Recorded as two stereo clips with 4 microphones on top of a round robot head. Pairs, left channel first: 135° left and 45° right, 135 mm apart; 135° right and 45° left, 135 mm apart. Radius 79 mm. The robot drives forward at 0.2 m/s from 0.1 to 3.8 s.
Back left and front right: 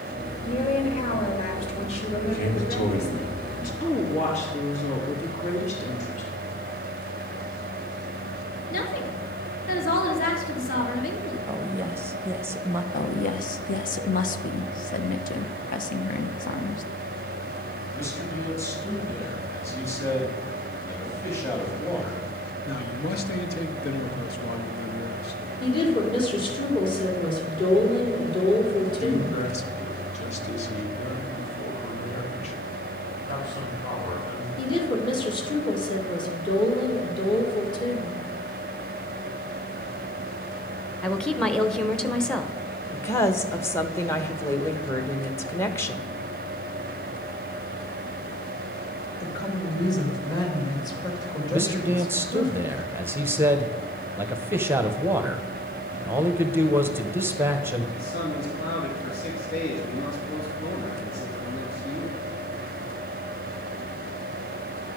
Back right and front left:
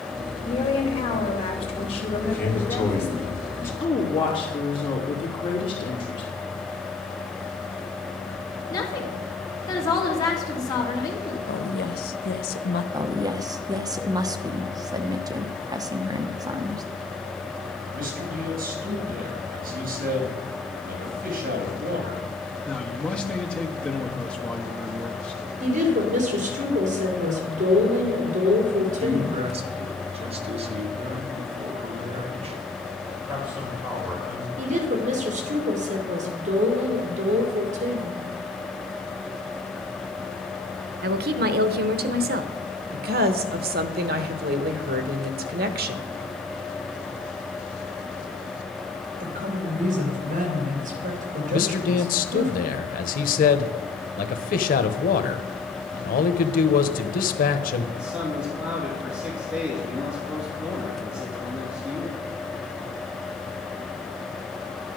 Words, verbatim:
Nearly an hour elapsed when she remembered the breakfast. I will watch the result with the greatest interest. Nothing. That is all that is asked of the sovereign of England. Oh yes, yes, it must. Oh yes, yes, it must be," said Mitchell, pressing her in his arms. Mister Neal stood there as he said, "Like a fish out of water." Now you must stay and take dinner with us while you're doing this. He did what Mister Struble said was doling and doleful too. Aggressively, just as he had done before her marriage. Have some power. He did what Mister Struble said was doling and doleful too. I will keep my ill humor to myself. Because of something I have lately heard in its connection. The common reason for maddening is practical justice. Mister Dance stood there, as he said, like a fish out of water. And all he could do was to dispatch and... The sun was clouded for six days. We must postpone our visit till next year.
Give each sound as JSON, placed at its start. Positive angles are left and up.
{"t": 0.5, "sound": "a woman speaking", "azimuth_deg": 175, "distance_m": 3.0}
{"t": 2.2, "sound": "a man speaking", "azimuth_deg": 150, "distance_m": 2.5}
{"t": 3.8, "sound": "a woman speaking", "azimuth_deg": 170, "distance_m": 3.0}
{"t": 8.7, "sound": "a woman speaking", "azimuth_deg": 160, "distance_m": 2.5}
{"t": 11.5, "sound": "a woman speaking", "azimuth_deg": -120, "distance_m": 0.9}
{"t": 12.9, "sound": "a woman speaking", "azimuth_deg": 110, "distance_m": 1.1}
{"t": 17.9, "sound": "a man speaking", "azimuth_deg": 65, "distance_m": 3.5}
{"t": 22.6, "sound": "a man speaking", "azimuth_deg": 140, "distance_m": 1.6}
{"t": 25.6, "sound": "a woman speaking", "azimuth_deg": 80, "distance_m": 3.5}
{"t": 29.0, "sound": "a man speaking", "azimuth_deg": 90, "distance_m": 1.7}
{"t": 33.3, "sound": "a man speaking", "azimuth_deg": 125, "distance_m": 6.5}
{"t": 34.6, "sound": "a woman speaking", "azimuth_deg": 80, "distance_m": 2.0}
{"t": 41.0, "sound": "a woman speaking", "azimuth_deg": 50, "distance_m": 0.9}
{"t": 42.9, "sound": "a woman speaking", "azimuth_deg": 60, "distance_m": 1.1}
{"t": 49.2, "sound": "a woman speaking", "azimuth_deg": 70, "distance_m": 3.0}
{"t": 51.5, "sound": "a man speaking", "azimuth_deg": -120, "distance_m": 1.0}
{"t": 58.0, "sound": "a man speaking", "azimuth_deg": 130, "distance_m": 2.5}